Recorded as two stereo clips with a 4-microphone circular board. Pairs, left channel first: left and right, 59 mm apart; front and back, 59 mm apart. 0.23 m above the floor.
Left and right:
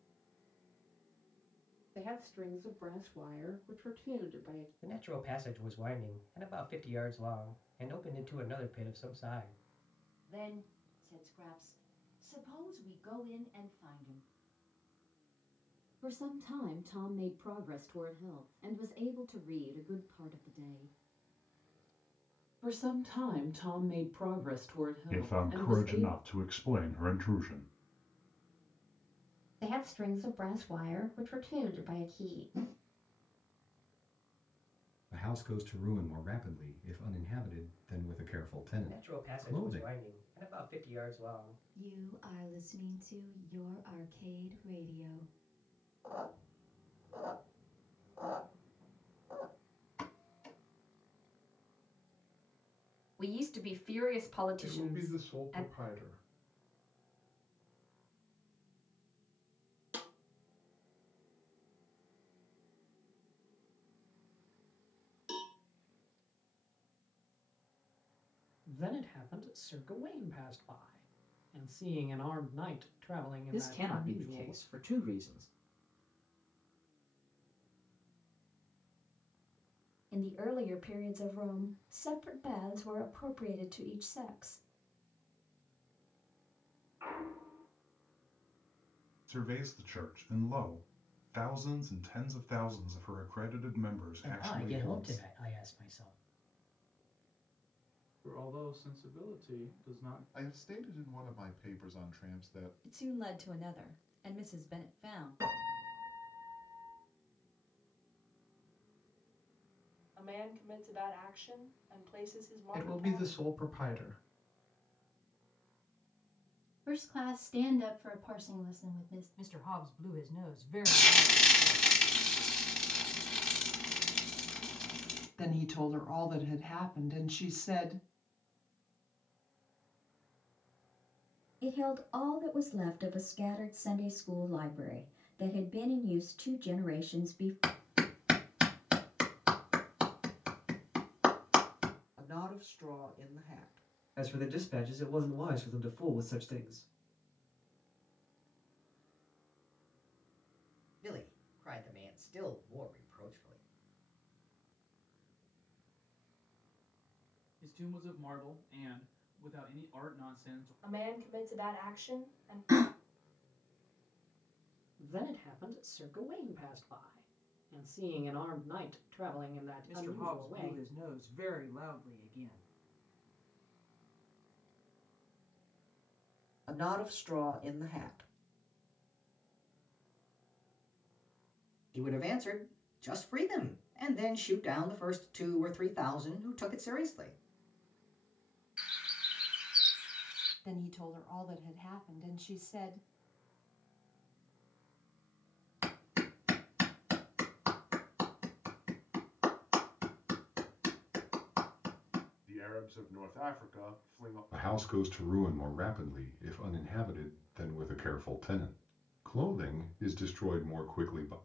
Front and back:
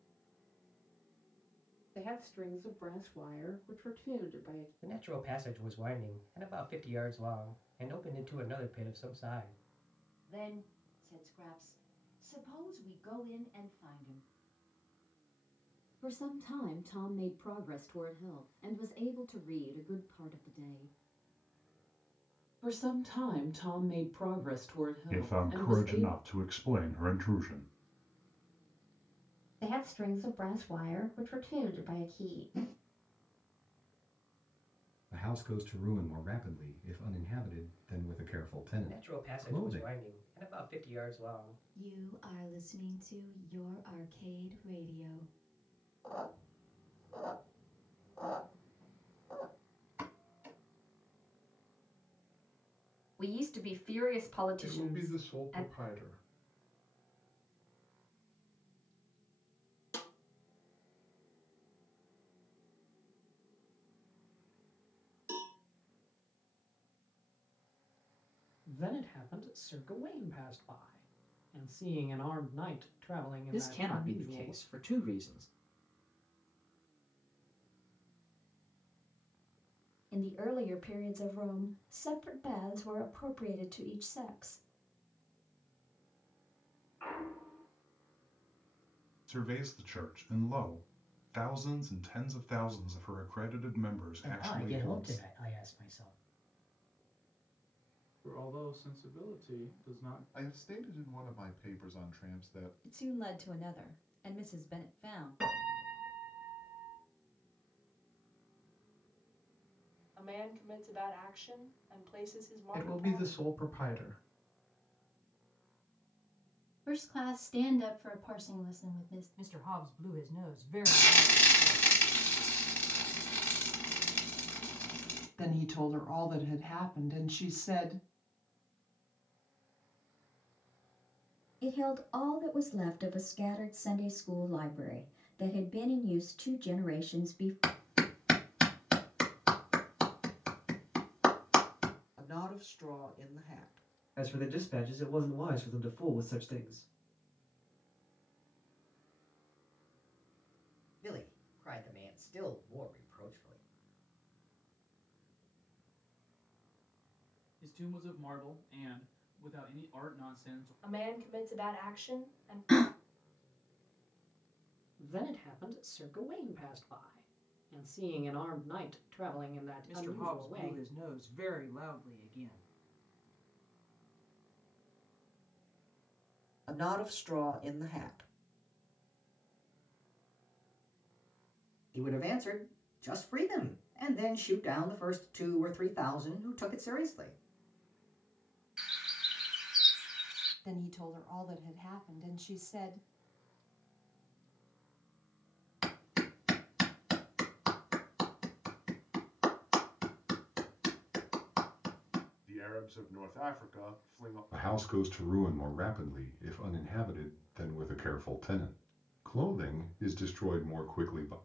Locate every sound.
1.9 s a woman speaking: 60° right, 2.5 m; by 4.7 s 25° right, 1.4 m
4.8 s a man speaking: 140° left, 1.0 m
10.3 s a woman speaking: 55° right, 1.7 m
16.0 s a woman speaking: 50° right, 1.7 m
22.6 s a woman speaking: 100° right, 1.0 m
25.1 s a man speaking: 95° left, 1.1 m
29.6 s a woman speaking: 20° right, 1.2 m
32.5 s a whoosh: 85° right, 0.9 m
35.1 s a man speaking: 165° right, 1.5 m
38.8 s a man speaking: 80° right, 3 m
41.8 s a woman speaking: 70° right, 2 m
46.0 s a squeak: 65° right, 1.4 m
50.0 s a pop: 150° left, 1.0 m
53.2 s a woman speaking: straight ahead, 1.4 m
54.6 s a man speaking: 75° right, 2.5 m
59.9 s a snare drum: 35° right, 0.9 m
65.3 s a cowbell: 160° right, 0.7 m
68.7 s a man speaking: straight ahead, 1.0 m
73.5 s a man speaking: 85° right, 1.7 m
80.1 s a woman speaking: 50° right, 1.5 m
87.0 s a clunk: 65° right, 1.6 m
89.3 s a man speaking: 95° right, 1.7 m
94.2 s a man speaking: 40° left, 1.3 m
98.2 s a man speaking: 40° right, 1.9 m
100.3 s a man speaking: 20° left, 1.0 m
102.8 s a woman speaking: 20° right, 1.0 m
105.4 s a piano: 95° right, 2.5 m
110.2 s a woman speaking: 110° right, 1.3 m
112.7 s a man speaking: 10° right, 1.7 m
116.9 s a woman speaking: 80° right, 1.0 m
119.4 s a woman speaking: 150° left, 1.5 m
120.8 s frying: 20° left, 1.1 m
125.4 s a woman speaking: 25° left, 1.5 m
131.6 s a woman speaking: 65° right, 1.7 m
137.6 s a clap: 55° right, 0.8 m
142.2 s a woman speaking: 80° right, 1.2 m
144.2 s a man speaking: 10° right, 1.6 m
151.0 s a man speaking: 25° right, 2 m
157.6 s a man speaking: 80° right, 1.3 m
160.8 s a woman speaking: 80° right, 3 m
162.7 s a gasp: 80° right, 0.7 m
165.0 s a man speaking: 85° right, 2 m
169.9 s a woman speaking: 100° right, 1.9 m
176.7 s a woman speaking: 105° right, 1.0 m
181.9 s a man speaking: 15° left, 1.3 m
188.8 s a bird: 120° right, 0.7 m
190.6 s a woman speaking: 70° left, 1.0 m
195.8 s a clap: 90° right, 1.2 m
202.5 s a man speaking: 95° right, 1.1 m
204.5 s a man speaking: 50° right, 1.3 m